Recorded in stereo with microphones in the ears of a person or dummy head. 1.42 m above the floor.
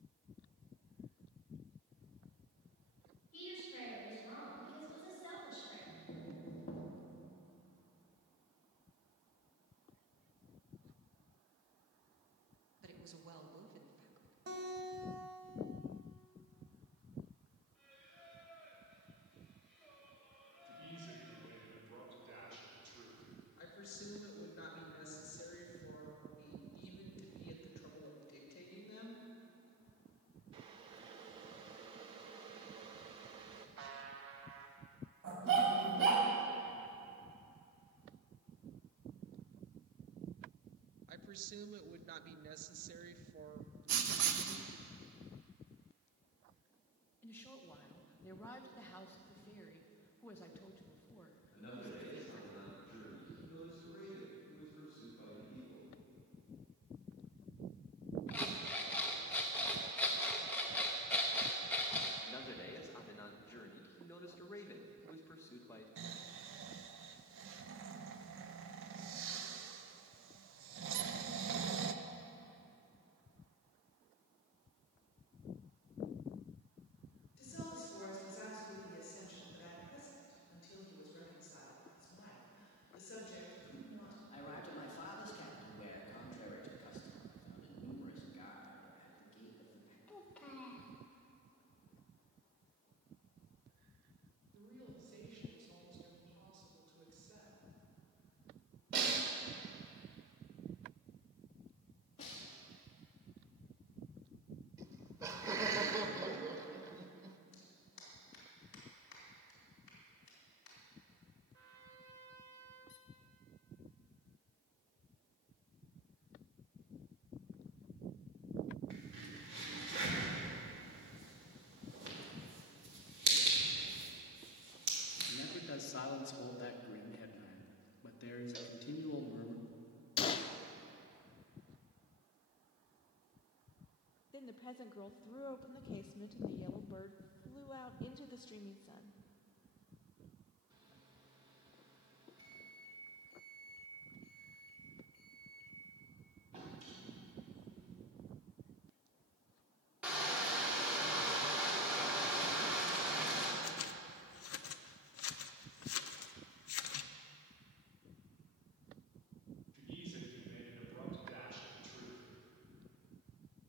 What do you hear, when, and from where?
3.3 s a woman speaking: 45° left (ahead or behind), 5 m; by 5.8 s 25° left (ahead or behind), 7.5 m
5.9 s knocking: 40° left (ahead or behind), 2.0 m
12.8 s a woman speaking: 75° right (ahead or behind), 1.1 m
14.5 s a guitar: 50° right (ahead or behind), 1.6 m
17.8 s singing: 5° left (ahead or behind), 2.5 m
20.6 s a man speaking: 55° right (ahead or behind), 3 m
23.6 s a woman speaking: 55° left (ahead or behind), 2 m
30.5 s boiling: 25° right (ahead or behind), 0.6 m
33.8 s a buzzer: 65° right (ahead or behind), 1.0 m
35.2 s a dog barking: 75° right (ahead or behind), 3.5 m
41.1 s a woman speaking: 55° right (ahead or behind), 0.6 m
43.9 s writing: 50° right (ahead or behind), 0.9 m
47.2 s a woman speaking: 15° left (ahead or behind), 1.1 m
51.5 s a man speaking: 55° left (ahead or behind), 3.5 m
58.3 s an alarm clock: 10° left (ahead or behind), 1.0 m
62.2 s a man speaking: 15° left (ahead or behind), 1.2 m
66.0 s snoring: 55° right (ahead or behind), 0.7 m
70.9 s a squeak: 60° right (ahead or behind), 0.8 m
77.4 s a woman speaking: 60° left (ahead or behind), 5 m
84.3 s a man speaking: 40° left (ahead or behind), 2 m
90.1 s a child speaking: 10° left (ahead or behind), 0.9 m
94.5 s a woman speaking: 85° right, 5 m
98.9 s a snare drum: 65° right (ahead or behind), 2.5 m
102.2 s a snare drum: 40° left (ahead or behind), 1.8 m
104.8 s laughter: 20° right (ahead or behind), 1.1 m
107.5 s a clap: 65° left (ahead or behind), 2.5 m
111.5 s a trumpet: 75° right (ahead or behind), 2.5 m
112.9 s a squeak: 60° left (ahead or behind), 1.0 m
118.9 s a crack: 55° right (ahead or behind), 2.5 m
125.3 s a man speaking: 65° left (ahead or behind), 1.0 m
128.6 s a cowbell: 5° right (ahead or behind), 0.7 m
130.2 s a gunshot: 25° left (ahead or behind), 0.5 m
134.3 s a woman speaking: 25° left (ahead or behind), 0.5 m
140.7 s a microwave: 20° right (ahead or behind), 1.4 m
146.5 s a drawer: 35° right (ahead or behind), 3 m
150.0 s crushing: 5° right (ahead or behind), 1.9 m
153.6 s scissors: 75° left (ahead or behind), 0.5 m
159.7 s a man speaking: 55° right (ahead or behind), 3.5 m